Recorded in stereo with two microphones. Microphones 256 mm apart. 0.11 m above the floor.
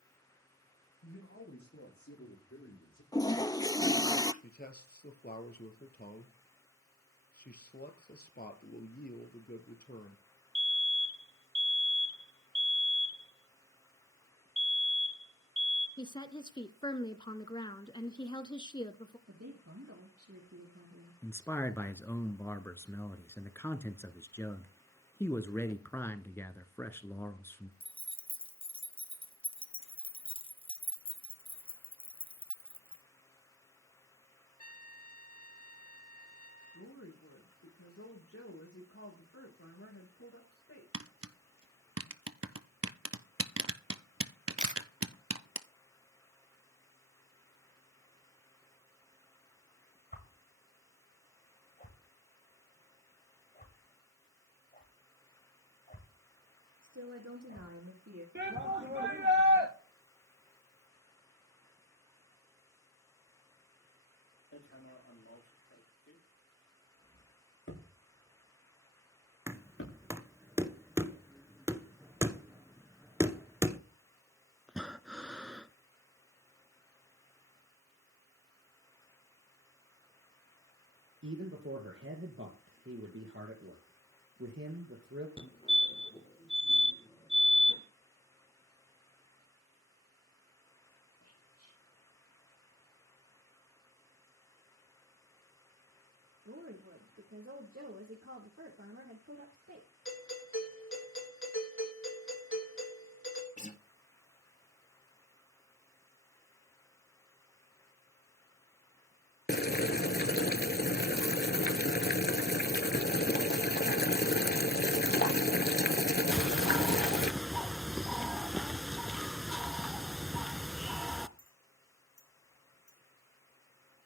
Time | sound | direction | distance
1.0 | a man speaking | 60° left (ahead or behind) | 8 m
3.1 | a toilet flushing | 15° left (ahead or behind) | 0.6 m
4.4 | a man speaking | 40° left (ahead or behind) | 2.5 m
10.6 | a fire alarm | 50° right (ahead or behind) | 4 m
16.0 | a woman speaking | 20° left (ahead or behind) | 1.1 m
19.3 | a woman speaking | 70° right (ahead or behind) | 4 m
21.2 | a man speaking | 10° left (ahead or behind) | 1.3 m
27.8 | keys jangling | 20° left (ahead or behind) | 1.4 m
34.6 | a trumpet | 35° left (ahead or behind) | 1.6 m
36.7 | a woman speaking | 60° left (ahead or behind) | 8 m
40.9 | tapping | 65° right (ahead or behind) | 0.9 m
44.6 | a camera shutter | 30° right (ahead or behind) | 0.9 m
50.1 | a whoosh | 35° left (ahead or behind) | 5 m
56.8 | a woman speaking | 75° right (ahead or behind) | 5 m
58.4 | a shout | 45° right (ahead or behind) | 2.5 m
64.5 | hammering | 55° left (ahead or behind) | 7.5 m
69.5 | knocking | 10° right (ahead or behind) | 1.3 m
74.7 | breathing | 5° right (ahead or behind) | 0.7 m
81.2 | a man speaking | 55° right (ahead or behind) | 3 m
85.4 | a fire alarm | 20° left (ahead or behind) | 2.5 m
91.2 | whispering | 60° left (ahead or behind) | 5.5 m
96.5 | a woman speaking | 55° right (ahead or behind) | 3.5 m
100.0 | a doorbell | 50° left (ahead or behind) | 6.5 m
103.6 | a guitar | 30° left (ahead or behind) | 1.4 m
109.5 | boiling | 40° left (ahead or behind) | 1.0 m
116.3 | a bird | centre (ahead or behind) | 0.7 m
121.4 | a clink | 70° left (ahead or behind) | 5.5 m